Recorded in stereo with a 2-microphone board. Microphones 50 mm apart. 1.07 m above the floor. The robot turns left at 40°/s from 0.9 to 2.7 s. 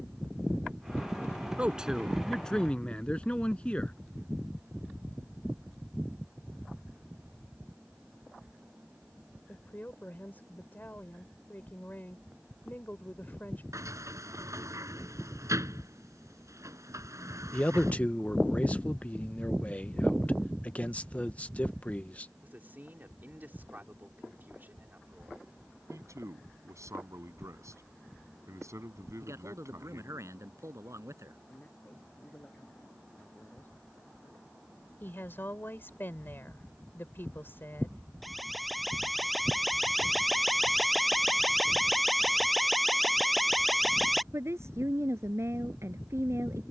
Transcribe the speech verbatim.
Oh, two. You're dreaming, man. There's no one here. The Preobrazhensky battalion, breaking rank, mingled with the French. The other two were gracefully beating their way out against the stiff breeze. It was a scene of indescribable confusion and uproar. He, too, was somberly dressed. And instead of the vivid necktie... He got hold of the broom in her hand and pulled along with her. He has always been there, the people said. For this union of the male and female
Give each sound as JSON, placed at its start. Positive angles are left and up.
{"t": 1.6, "sound": "a man speaking", "azimuth_deg": -160}
{"t": 9.5, "sound": "a woman speaking", "side_deg": 35}
{"t": 13.7, "sound": "a sliding door", "side_deg": -85}
{"t": 17.5, "sound": "a man speaking", "side_deg": 25}
{"t": 22.4, "sound": "a man speaking", "side_deg": -40}
{"t": 25.9, "sound": "a man speaking", "side_deg": -80}
{"t": 29.2, "sound": "a man speaking", "side_deg": -70}
{"t": 31.5, "sound": "a man speaking", "side_deg": 40}
{"t": 35.0, "sound": "a woman speaking", "side_deg": 45}
{"t": 38.2, "sound": "an alarm", "side_deg": 0}
{"t": 44.3, "sound": "a woman speaking", "side_deg": -60}